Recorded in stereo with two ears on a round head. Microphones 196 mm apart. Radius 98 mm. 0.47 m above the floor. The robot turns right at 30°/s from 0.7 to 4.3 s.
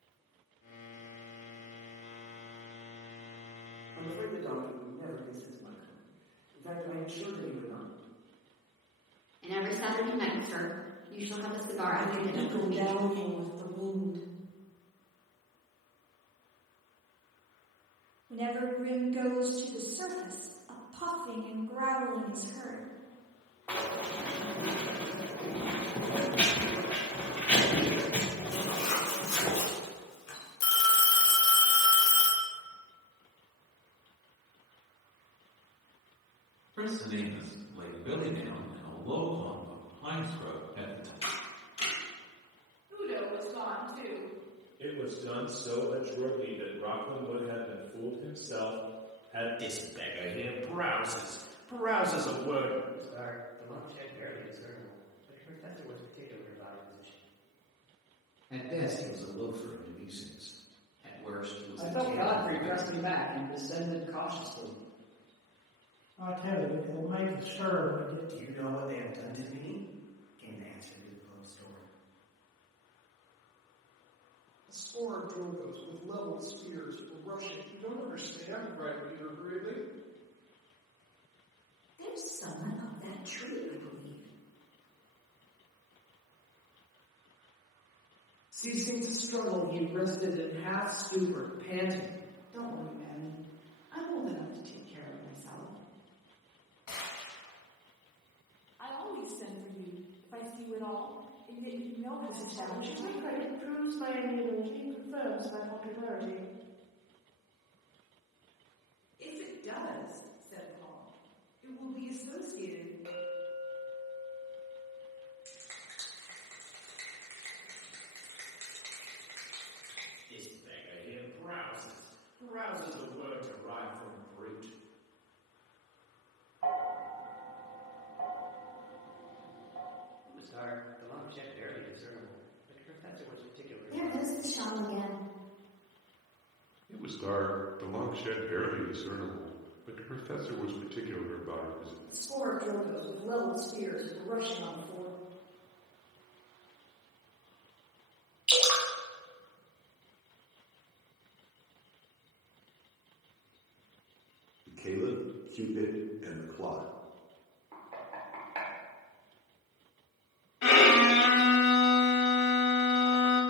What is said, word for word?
I'm afraid the doctor would never consent, Michael. In fact, I am sure that he would not. And every Saturday night, sir, you shall have a cigar at the end of the week. Down with the wind. Whenever Grim goes to the surface, a puffing and growling is heard. Prince Aeneas laid Billy down in a low clump of pine scrub at the time. Udo was gone too. It was done so adroitly that Rockland would have been fooled himself had this beggar here browses, browses of words. Sir, the Montchet barely discernible, but the professor was particular about his position. At best, he was a loafer in nuisance. At worst, he was I felt Godfrey pressed me back and descended cautiously. I tell you, it'll make a stir when I get to you. Know what they have done to me? Came to answer to the closed door. A score of Drovos with leveled spears were rushing. You don't understand, cried Peter gravely. There's someone up that tree, I believe. Ceasing to struggle, he rested in half stupor, panting. Don't worry, Mammy. I'm old enough to take care of myself. I always send for you if I see you at all, and yet you know how to establish my credit proves my amenability, confirms my popularity. If it does, said Paul, it will be associated. This beggar here browses, browses a word derived from brute. It was dark, the Montchet barely discernible, but the professor was particular. There is the shawl again. It was dark, the Montchet barely discernible, but the professor was particular about his. A score of Drovos with leveled spears were rushing on the fort. Caleb, Cupid, and the plot.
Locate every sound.
4.0 s a man speaking: 25° right (ahead or behind), 1.7 m; by 7.9 s 30° right (ahead or behind), 1.7 m
9.4 s a woman speaking: 5° right (ahead or behind), 1.1 m
11.9 s a woman speaking: 30° right (ahead or behind), 1.5 m
18.3 s a woman speaking: 25° right (ahead or behind), 0.8 m
23.7 s writing: 5° left (ahead or behind), 0.8 m
28.5 s tearing paper: 65° left (ahead or behind), 1.6 m
30.6 s a phone ringing: 40° left (ahead or behind), 0.6 m
36.8 s a man speaking: 55° right (ahead or behind), 1.5 m
41.2 s a camera shutter: 30° left (ahead or behind), 1.3 m
42.9 s a woman speaking: 40° right (ahead or behind), 1.8 m
44.8 s a man speaking: 25° right (ahead or behind), 1.5 m
49.6 s a man speaking: centre (ahead or behind), 0.7 m
52.8 s a man speaking: 15° right (ahead or behind), 1.3 m
58.5 s a man speaking: 5° left (ahead or behind), 1.3 m
61.8 s a man speaking: 10° left (ahead or behind), 1.6 m
66.2 s a man speaking: 25° left (ahead or behind), 1.7 m
68.3 s a man speaking: 55° left (ahead or behind), 1.2 m
74.7 s a woman speaking: 20° right (ahead or behind), 1.1 m
77.7 s a man speaking: 40° right (ahead or behind), 1.9 m
82.0 s a woman speaking: 60° left (ahead or behind), 1.9 m
88.5 s a woman speaking: 50° left (ahead or behind), 1.9 m
92.5 s a woman speaking: 5° right (ahead or behind), 1.4 m
96.9 s a gunshot: 80° left, 0.8 m
98.8 s a woman speaking: 10° left (ahead or behind), 0.7 m
102.3 s a woman speaking: 10° right (ahead or behind), 1.3 m
109.2 s a woman speaking: 50° left (ahead or behind), 1.3 m
113.0 s a clink: 35° right (ahead or behind), 1.4 m
115.5 s a finger snap: 10° right (ahead or behind), 1.1 m
120.3 s a man speaking: 40° right (ahead or behind), 1.7 m
126.6 s a bell: 70° right (ahead or behind), 0.8 m
130.2 s a man speaking: 10° right (ahead or behind), 0.8 m
133.9 s a woman speaking: 35° left (ahead or behind), 1.3 m
136.9 s a man speaking: 5° right (ahead or behind), 0.7 m
142.1 s a woman speaking: 20° right (ahead or behind), 1.3 m
148.5 s dripping: 5° right (ahead or behind), 0.6 m
154.7 s a man speaking: 15° right (ahead or behind), 0.7 m
157.7 s knocking: 25° right (ahead or behind), 0.7 m
160.6 s a violin: 55° left (ahead or behind), 0.7 m